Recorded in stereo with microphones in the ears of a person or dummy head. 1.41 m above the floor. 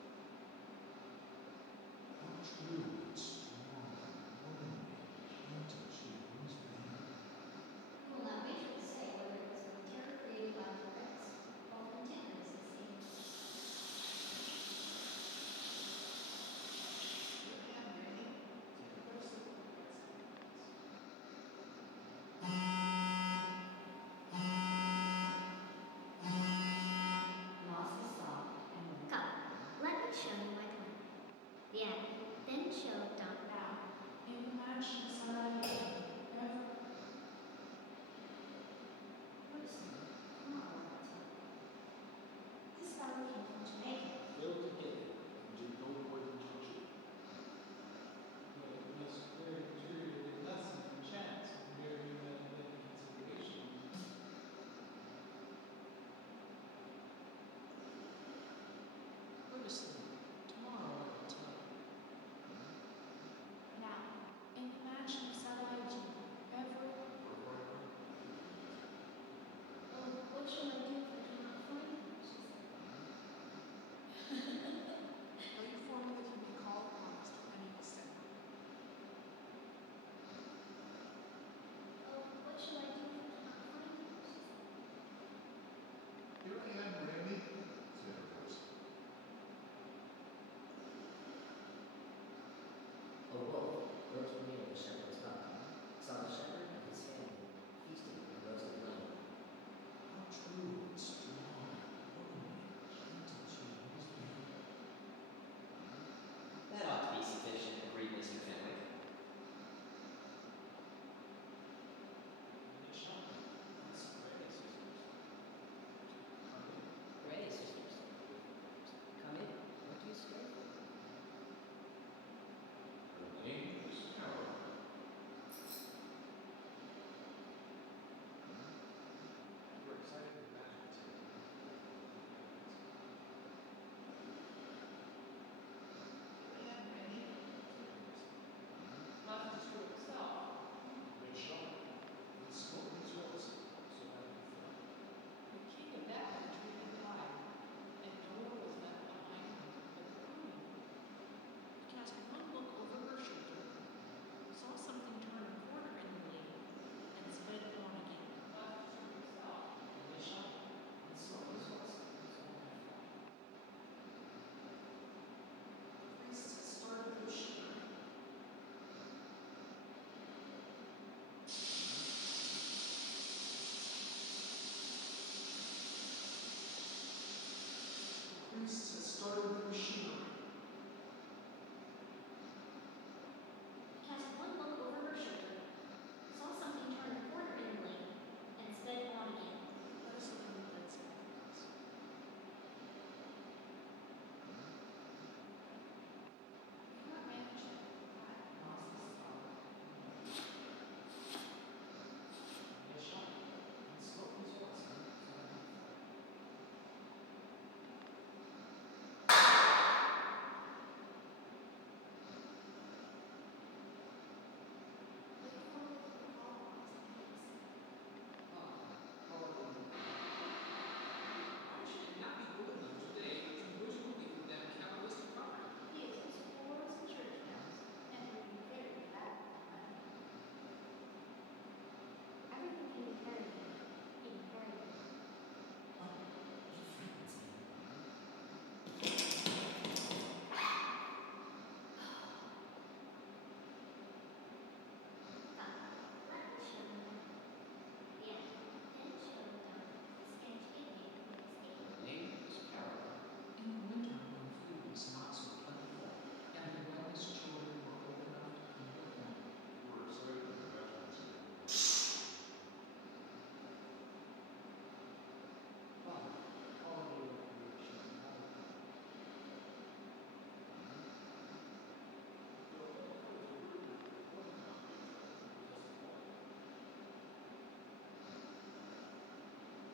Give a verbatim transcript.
他是我期望我的美，他就是人嘴。Well, that makes me say whether it was a material created by the rest or intended as the same. You have many universal experiences. Lost the saw and come. Let me show you my twin. Yeah, then show don't bow. Imagine somebody ever. Listen, come on, this fellow came from Jamaica. Failed to get it and did no more than torture. But it was very material lesson and chance of very many considerations. Listen, tomorrow I will tell you. Now, in the mansion of Salawaji, ever. Oh, what shall I do if I cannot find him? She said. Are you informed that he may call upon us to any extent? Oh, what shall I do if I cannot find him? She said. Here I am, Randy, said her voice. A wolf lurking near the shepherd's hut saw the shepherd and his family feasting on roasted lamb. How true and strong, womanly, gentle she must be. That ought to be sufficient, agreed Mister Fenwick. The shepherd, that's Grey sisters. Come in. Grey sisters. Come in. What do you stray for? Her name is Caroline. We're excited to imagine it. And Randy, not just for itself. Great shot. It spoke his words, so that we felt. The king of that country had died, and Dora was left behind him with the queen. He cast one look over her shoulder, saw something turn a corner in the lane, and sped on again. Left to himself. And they shot and saw his voice. The priests had started their shooting. The priests had started their machinery. Cast one look over her shoulder, saw something turn a corner in the lane, and sped on again. Let us look at the dead spectacles. You cannot manage it. I lost this power. They shot and spoke his voice.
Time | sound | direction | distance
2.2 | a man speaking | centre (ahead or behind) | 0.5 m
8.0 | a woman speaking | 75° right (ahead or behind) | 1.1 m
13.0 | a running tap | 10° left (ahead or behind) | 1.8 m
17.4 | a man speaking | 40° right (ahead or behind) | 0.6 m
19.1 | a woman speaking | 65° left (ahead or behind) | 1.6 m
22.4 | a phone buzzing | 40° left (ahead or behind) | 1.2 m
27.6 | a woman speaking | 55° right (ahead or behind) | 1.9 m
29.1 | a woman speaking | 75° right (ahead or behind) | 0.5 m
33.4 | a woman speaking | 75° left (ahead or behind) | 1.5 m
35.6 | a clunk | 55° left (ahead or behind) | 1.8 m
39.5 | a woman speaking | 50° right (ahead or behind) | 1.2 m
42.8 | a woman speaking | 55° right (ahead or behind) | 1.8 m
44.2 | a man speaking | 30° left (ahead or behind) | 0.7 m
48.4 | a woman speaking | 35° right (ahead or behind) | 1.4 m
53.9 | a snare drum | 70° left (ahead or behind) | 1.6 m
59.5 | a woman speaking | 20° right (ahead or behind) | 0.5 m
63.8 | a woman speaking | 65° left (ahead or behind) | 0.6 m
67.2 | a man speaking | 70° left (ahead or behind) | 1.3 m
69.9 | a woman speaking | 55° left (ahead or behind) | 1.3 m
74.1 | a giggle | 10° left (ahead or behind) | 1.4 m
75.6 | a woman speaking | 70° left (ahead or behind) | 0.5 m
82.0 | a woman speaking | 80° left | 1.0 m
86.4 | a man speaking | 65° right (ahead or behind) | 0.8 m
93.3 | a man speaking | 15° left (ahead or behind) | 0.8 m
100.1 | a man speaking | 45° left (ahead or behind) | 1.2 m
106.7 | a man speaking | 55° left (ahead or behind) | 1.7 m
112.6 | a man speaking | 75° left (ahead or behind) | 1.4 m
114.2 | a man speaking | 85° left | 0.6 m
117.2 | a man speaking | 50° left (ahead or behind) | 0.6 m
123.1 | a man speaking | 35° right (ahead or behind) | 0.8 m
125.5 | keys jangling | 10° right (ahead or behind) | 0.6 m
129.8 | a man speaking | 10° right (ahead or behind) | 0.5 m
136.4 | a man speaking | 40° right (ahead or behind) | 1.3 m
139.2 | a woman speaking | centre (ahead or behind) | 1.0 m
141.0 | a man speaking | 70° left (ahead or behind) | 1.2 m
145.5 | a woman speaking | 35° right (ahead or behind) | 0.7 m
151.8 | a woman speaking | 55° left (ahead or behind) | 0.6 m
158.4 | a woman speaking | 15° left (ahead or behind) | 1.1 m
159.9 | a man speaking | 35° right (ahead or behind) | 2.0 m
166.0 | a woman speaking | 80° right | 1.7 m
171.5 | frying | 50° right (ahead or behind) | 1.5 m
178.3 | a woman speaking | 10° right (ahead or behind) | 1.5 m
184.0 | a woman speaking | 25° left (ahead or behind) | 0.9 m
190.1 | a woman speaking | 30° right (ahead or behind) | 0.6 m
196.8 | a woman speaking | 10° left (ahead or behind) | 1.3 m
198.5 | a woman speaking | 75° right (ahead or behind) | 1.7 m
200.2 | chopping | 45° left (ahead or behind) | 0.5 m
202.7 | a man speaking | 80° right | 1.5 m
209.3 | a clap | 60° left (ahead or behind) | 1.2 m
215.4 | a woman speaking | 5° right (ahead or behind) | 0.9 m
218.5 | a man speaking | 30° right (ahead or behind) | 1.0 m
219.9 | boiling | 50° left (ahead or behind) | 1.1 m
221.6 | a man speaking | 55° left (ahead or behind) | 0.9 m
225.9 | a woman speaking | 10° left (ahead or behind) | 1.3 m
232.5 | a woman speaking | 20° right (ahead or behind) | 0.6 m
236.0 | a man speaking | 40° right (ahead or behind) | 1.2 m
238.9 | writing | 35° left (ahead or behind) | 0.7 m
240.4 | a zipper | 50° left (ahead or behind) | 1.0 m
242.0 | whispering | 70° left (ahead or behind) | 1.8 m
245.6 | a woman speaking | 80° right | 0.9 m
251.8 | a man speaking | 45° left (ahead or behind) | 1.1 m
253.6 | a woman speaking | 30° left (ahead or behind) | 1.4 m
259.8 | a man speaking | 65° right (ahead or behind) | 1.9 m
261.7 | breathing | 50° right (ahead or behind) | 0.7 m
266.0 | a man speaking | 35° right (ahead or behind) | 0.5 m
272.7 | a man speaking | 15° left (ahead or behind) | 1.4 m